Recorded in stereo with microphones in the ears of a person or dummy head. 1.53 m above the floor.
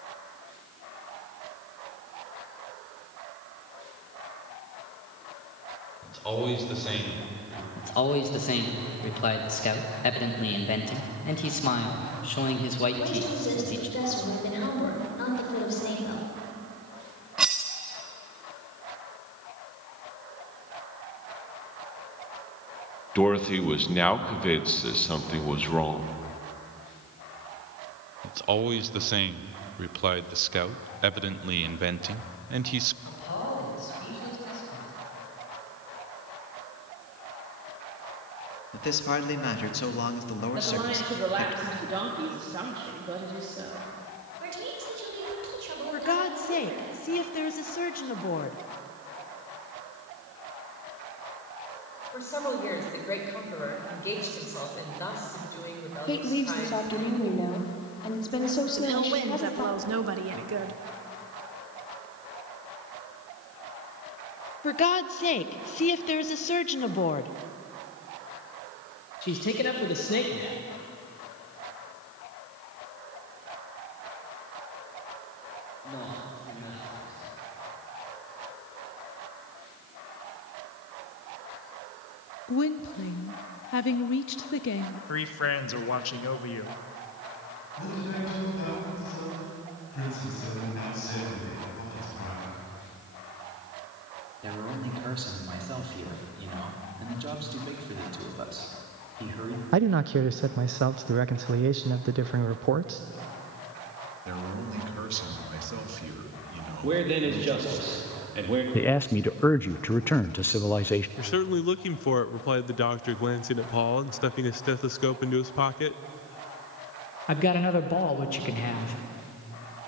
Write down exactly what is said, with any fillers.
It's always the same. It's always the same, replied the scout, evidently inventing, and he smiled, showing his white teeth Forrester says the suspiciously. professor had been Albert, not the foot of Snapel. Dorothy was now convinced that something was wrong. It's always the same, replied the scout, evidently inventing, and he smiled. Appalled at the speechlessness of... But this hardly mattered so long as the lower that surface... The Alliance of Relaxed into Donkey is astonishing, but it is so. Which means that you'll be put to trouble For again. God's sake, see if there is a surgeon aboard. For several years, the great conqueror engaged himself in thus subduing rebellious Kate leaves this afternoon, you know, and it's been so slow. Hell winds that blows nobody any good. For God's sake, see if there is a surgeon aboard. She's taken up with a snake man. No, you're not. Gwynplaine, having reached the gate. Three friends are watching over you. The director of health himself, Princess Ellen now said today at Potts Park. There are only Carson and myself here, you know, and the job's too big for the two of us. He hurried. I do not care to set myself to the reconciliation of the differing reports. There are only Carson and myself here, you know. Where then is justice? And where... They asked me to urge you to return to civilization. You're certainly looking for it, replied the doctor, glancing at Paul and stuffing his stethoscope into his pocket. I've got another ball which you can have.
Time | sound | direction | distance
6.0 | a man speaking | centre (ahead or behind) | 6 m
7.8 | a man speaking | 45° left (ahead or behind) | 2.5 m
12.9 | a woman speaking | 65° left (ahead or behind) | 6 m
17.4 | cutlery clinking | 5° right (ahead or behind) | 0.6 m
23.1 | a man speaking | 10° left (ahead or behind) | 1.5 m
28.2 | a man speaking | 55° right (ahead or behind) | 0.8 m
33.0 | a man speaking | 80° left | 8 m
38.7 | a man speaking | 60° left (ahead or behind) | 2.0 m
40.5 | a woman speaking | 25° right (ahead or behind) | 2.5 m
44.4 | a woman speaking | 65° right (ahead or behind) | 7 m
45.9 | a woman speaking | 45° left (ahead or behind) | 1.2 m
52.1 | a woman speaking | 15° left (ahead or behind) | 5.5 m
56.1 | a woman speaking | 30° left (ahead or behind) | 3 m
58.6 | a woman speaking | 85° right | 2 m
64.6 | a woman speaking | 45° left (ahead or behind) | 1.0 m
69.2 | a man speaking | 55° left (ahead or behind) | 1.8 m
75.8 | a man speaking | 20° left (ahead or behind) | 4.5 m
82.5 | a woman speaking | 70° left (ahead or behind) | 0.7 m
85.1 | a man speaking | 80° left | 1.4 m
87.8 | a man speaking | 80° left | 10 m
94.4 | a man speaking | 25° right (ahead or behind) | 3.5 m
99.7 | a man speaking | 65° right (ahead or behind) | 0.6 m
104.2 | a man speaking | 80° right | 3 m
106.8 | a man speaking | 40° right (ahead or behind) | 2 m
108.7 | a man speaking | 10° left (ahead or behind) | 0.5 m
111.2 | a man speaking | 70° left (ahead or behind) | 0.6 m
117.3 | a man speaking | 50° left (ahead or behind) | 1.8 m